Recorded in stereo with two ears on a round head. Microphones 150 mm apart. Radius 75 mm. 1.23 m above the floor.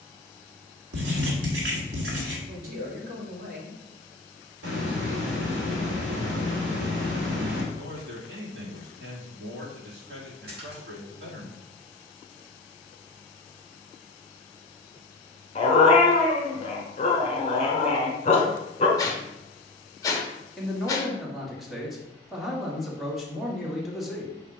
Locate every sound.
0.9 s writing: 80° right, 2 m
2.5 s a man speaking: 60° right (ahead or behind), 3 m
4.6 s a hiss: 80° right, 3 m
7.7 s a man speaking: 85° right, 2.5 m
10.5 s a splash: 70° right (ahead or behind), 3.5 m
15.6 s a dog barking: 40° left (ahead or behind), 1.5 m
19.0 s a whoosh: 25° left (ahead or behind), 1.2 m
20.6 s a man speaking: centre (ahead or behind), 2 m